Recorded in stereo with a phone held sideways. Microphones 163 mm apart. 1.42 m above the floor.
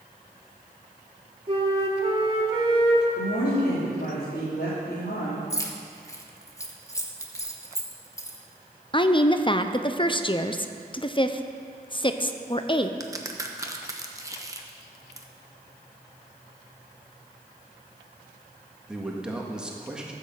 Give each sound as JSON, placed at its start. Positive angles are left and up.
{"t": 1.5, "sound": "a flute", "side_deg": -35, "distance_m": 2.0}
{"t": 3.2, "sound": "a woman speaking", "side_deg": 65, "distance_m": 3.5}
{"t": 5.5, "sound": "keys jangling", "side_deg": 20, "distance_m": 1.2}
{"t": 8.9, "sound": "a woman speaking", "side_deg": 30, "distance_m": 0.6}
{"t": 13.0, "sound": "a crack", "side_deg": -20, "distance_m": 1.1}
{"t": 18.9, "sound": "a man speaking", "side_deg": -5, "distance_m": 1.5}